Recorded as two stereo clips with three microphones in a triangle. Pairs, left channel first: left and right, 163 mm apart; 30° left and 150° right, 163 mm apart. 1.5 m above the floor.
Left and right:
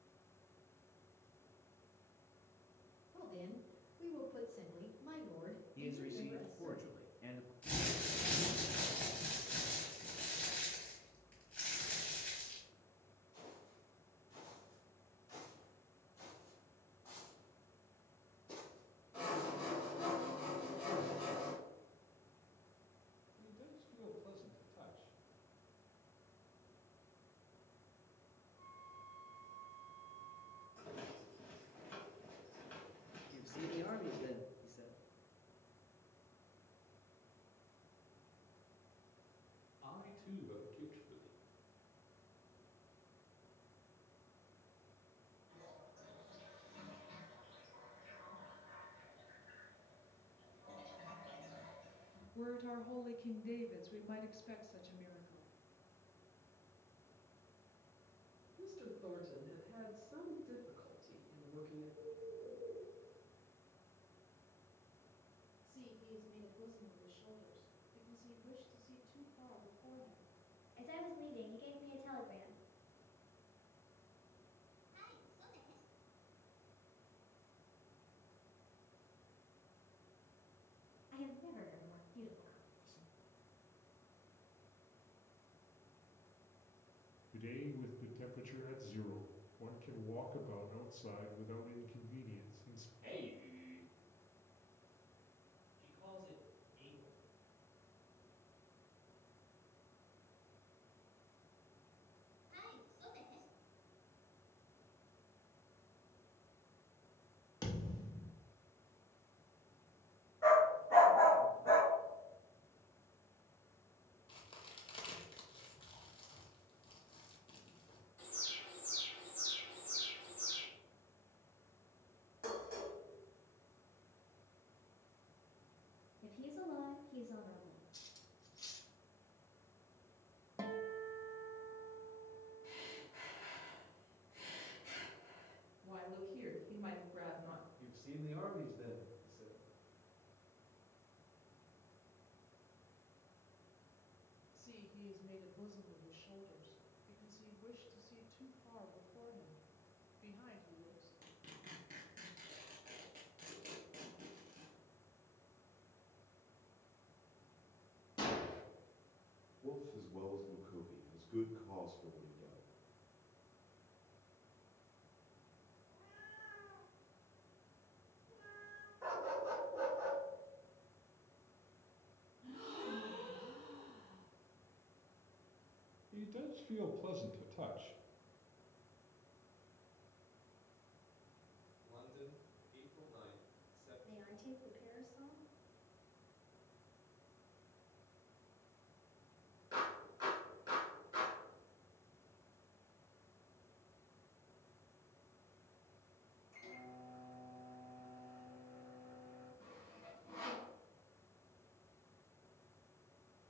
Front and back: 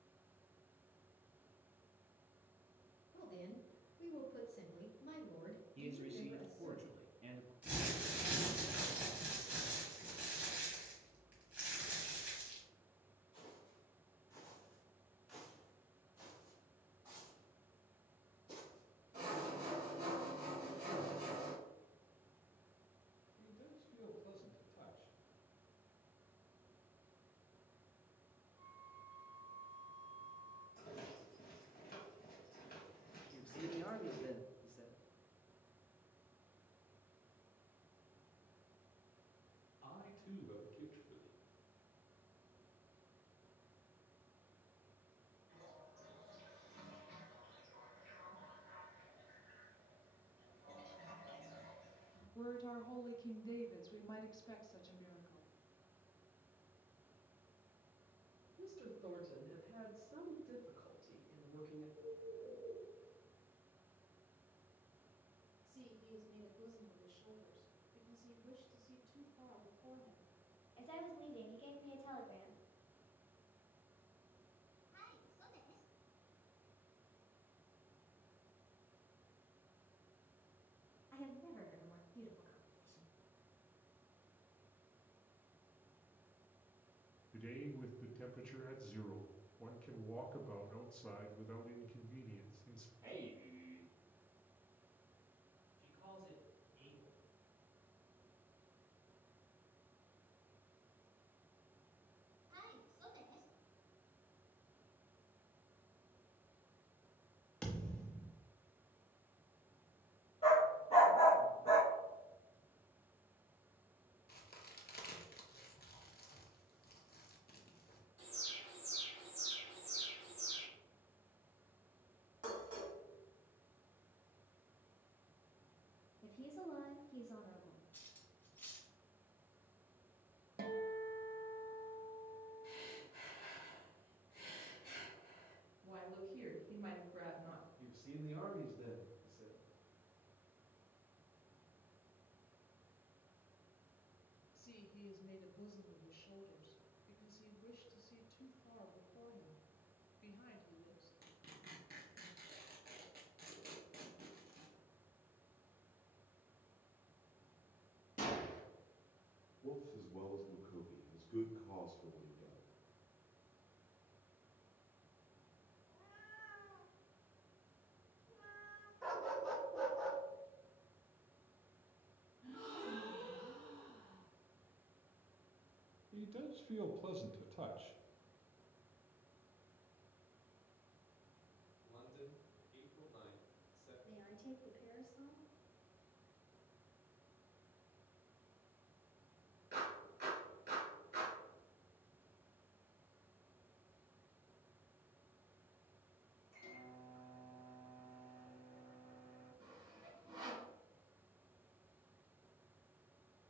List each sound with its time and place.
3.1 s a woman speaking: 15° left, 0.9 m
5.8 s a man speaking: 165° left, 0.7 m
7.6 s crumpling: 150° left, 1.3 m
13.3 s footsteps: 50° left, 1.8 m; by 20.1 s 175° left, 3 m
19.1 s sawing: 175° right, 2 m
23.4 s a man speaking: 30° left, 0.8 m
28.6 s a flute: 155° left, 1.5 m
30.8 s a rattle: 10° left, 1.2 m
33.3 s a man speaking: 110° left, 0.5 m
39.8 s a man speaking: 60° left, 1.3 m
45.5 s a toilet flushing: 145° right, 1.4 m
52.4 s a woman speaking: 95° left, 0.6 m
58.6 s a woman speaking: 155° right, 1.0 m
62.0 s a bird: 100° right, 0.7 m
65.7 s a woman speaking: 155° left, 0.8 m
70.8 s a woman speaking: 85° left, 1.0 m
74.9 s a woman speaking: 45° right, 1.1 m
81.1 s a woman speaking: 105° left, 0.7 m
87.3 s a man speaking: 115° left, 0.6 m
93.0 s a man speaking: 80° right, 1.0 m
95.8 s a man speaking: 125° right, 1.8 m
102.5 s a woman speaking: 85° right, 1.2 m
107.6 s a thud: 110° left, 0.9 m
110.4 s a dog barking: 35° left, 1.5 m
114.3 s a crack: 35° left, 0.6 m
118.2 s an alarm: 170° left, 1.4 m
122.4 s dishes clattering: 115° right, 1.6 m
126.2 s a woman speaking: 95° left, 0.5 m
127.9 s cutlery clinking: 90° left, 0.6 m
130.6 s a guitar: 160° right, 0.5 m
132.6 s breathing: 20° left, 1.6 m
135.8 s a woman speaking: 125° right, 1.1 m
137.8 s a man speaking: 165° right, 1.2 m
144.6 s a woman speaking: 20° left, 0.7 m
151.2 s tearing paper: 125° right, 0.8 m
158.2 s a gunshot: 35° left, 1.0 m
159.6 s a man speaking: straight ahead, 1.6 m
165.9 s a cat meowing: 110° left, 1.3 m
169.0 s a dog barking: 55° right, 0.8 m
172.4 s a gasp: 45° right, 1.7 m
176.1 s a man speaking: 110° right, 0.6 m
181.8 s a man speaking: 20° right, 1.4 m
184.1 s a woman speaking: straight ahead, 1.3 m
189.7 s a clap: 155° right, 1.7 m
196.5 s a microwave: 20° left, 1.9 m
199.6 s sawing: 155° left, 1.0 m